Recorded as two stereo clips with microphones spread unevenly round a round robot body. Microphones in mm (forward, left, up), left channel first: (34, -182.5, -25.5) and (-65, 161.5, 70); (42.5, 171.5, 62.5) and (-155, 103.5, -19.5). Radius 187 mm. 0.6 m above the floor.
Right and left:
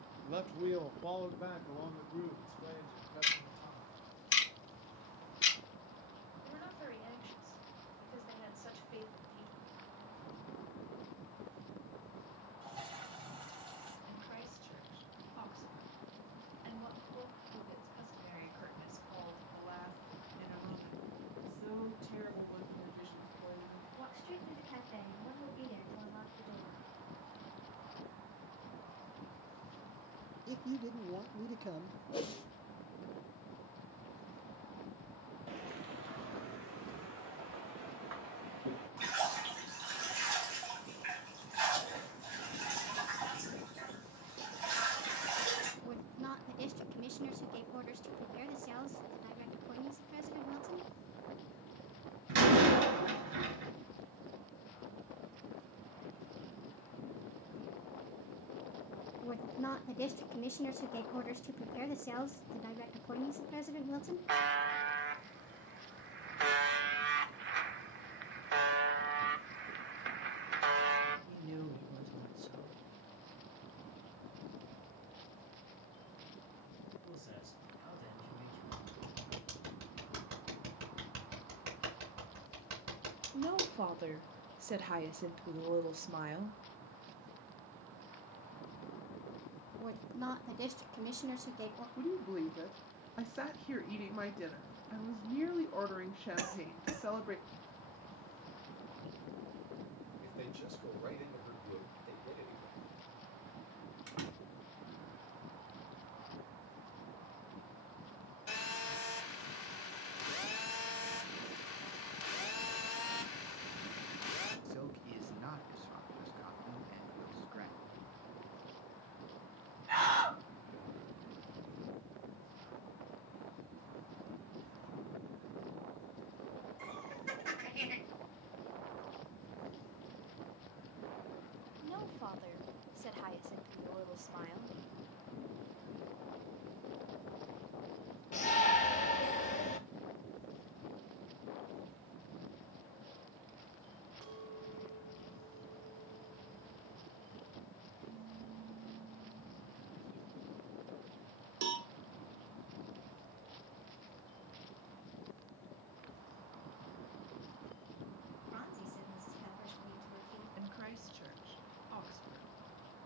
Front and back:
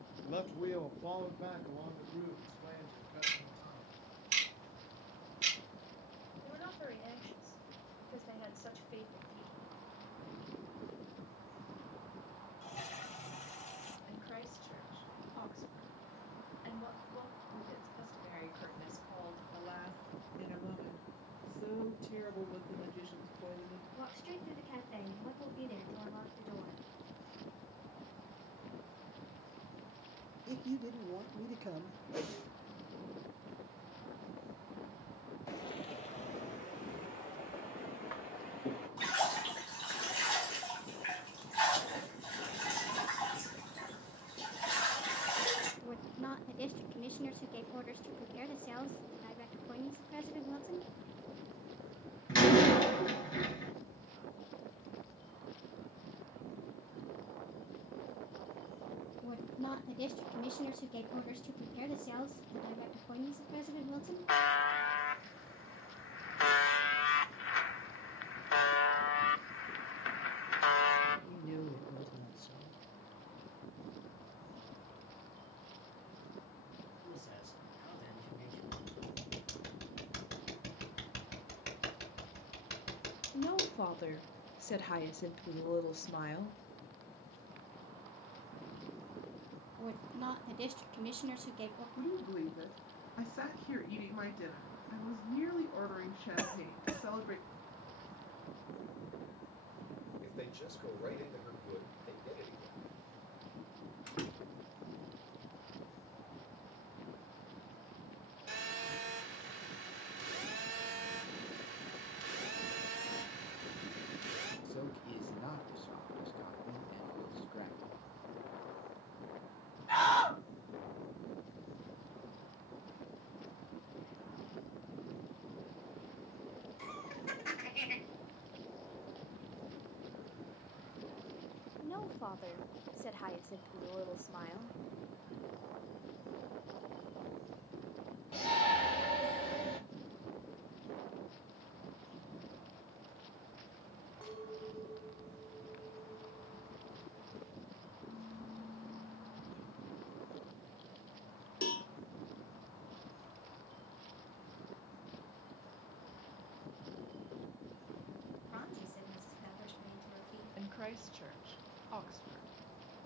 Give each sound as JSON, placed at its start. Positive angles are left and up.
{"t": 0.2, "sound": "a man speaking", "azimuth_deg": 45, "distance_m": 0.6}
{"t": 3.2, "sound": "ticking", "azimuth_deg": -120, "distance_m": 1.3}
{"t": 6.4, "sound": "a woman speaking", "azimuth_deg": 85, "distance_m": 3.5}
{"t": 12.6, "sound": "a toilet flushing", "azimuth_deg": 45, "distance_m": 0.5}
{"t": 14.1, "sound": "a woman speaking", "azimuth_deg": 55, "distance_m": 2.5}
{"t": 19.5, "sound": "a woman speaking", "azimuth_deg": 80, "distance_m": 1.4}
{"t": 23.9, "sound": "a woman speaking", "azimuth_deg": 70, "distance_m": 3.0}
{"t": 30.5, "sound": "a man speaking", "azimuth_deg": -160, "distance_m": 0.6}
{"t": 32.1, "sound": "a whoosh", "azimuth_deg": -105, "distance_m": 0.9}
{"t": 35.5, "sound": "footsteps", "azimuth_deg": 60, "distance_m": 0.7}
{"t": 39.0, "sound": "a splash", "azimuth_deg": 90, "distance_m": 3.5}
{"t": 45.8, "sound": "a woman speaking", "azimuth_deg": 135, "distance_m": 0.7}
{"t": 52.3, "sound": "a door slam", "azimuth_deg": 90, "distance_m": 3.5}
{"t": 59.2, "sound": "a woman speaking", "azimuth_deg": -70, "distance_m": 0.7}
{"t": 64.3, "sound": "a buzzer", "azimuth_deg": 45, "distance_m": 0.6}
{"t": 71.3, "sound": "a man speaking", "azimuth_deg": 70, "distance_m": 0.8}
{"t": 77.0, "sound": "a man speaking", "azimuth_deg": 60, "distance_m": 3.5}
{"t": 78.7, "sound": "a clap", "azimuth_deg": 60, "distance_m": 4.5}
{"t": 83.3, "sound": "a woman speaking", "azimuth_deg": 40, "distance_m": 0.6}
{"t": 89.8, "sound": "a woman speaking", "azimuth_deg": -160, "distance_m": 1.0}
{"t": 92.0, "sound": "a woman speaking", "azimuth_deg": 0, "distance_m": 0.8}
{"t": 96.4, "sound": "a cough", "azimuth_deg": 120, "distance_m": 1.0}
{"t": 100.2, "sound": "a man speaking", "azimuth_deg": 65, "distance_m": 3.0}
{"t": 104.1, "sound": "a door slam", "azimuth_deg": 70, "distance_m": 4.0}
{"t": 108.5, "sound": "a phone buzzing", "azimuth_deg": -115, "distance_m": 1.9}
{"t": 114.7, "sound": "a man speaking", "azimuth_deg": 100, "distance_m": 0.8}
{"t": 119.9, "sound": "a scream", "azimuth_deg": 95, "distance_m": 3.0}
{"t": 126.8, "sound": "laughter", "azimuth_deg": 65, "distance_m": 4.0}
{"t": 131.8, "sound": "a woman speaking", "azimuth_deg": 120, "distance_m": 0.7}
{"t": 138.3, "sound": "a shout", "azimuth_deg": -65, "distance_m": 1.1}
{"t": 144.2, "sound": "a clink", "azimuth_deg": 95, "distance_m": 1.8}
{"t": 148.0, "sound": "a pop", "azimuth_deg": 15, "distance_m": 1.0}
{"t": 151.6, "sound": "a cowbell", "azimuth_deg": 70, "distance_m": 0.8}
{"t": 158.5, "sound": "a woman speaking", "azimuth_deg": 55, "distance_m": 3.5}
{"t": 160.6, "sound": "a woman speaking", "azimuth_deg": 155, "distance_m": 1.0}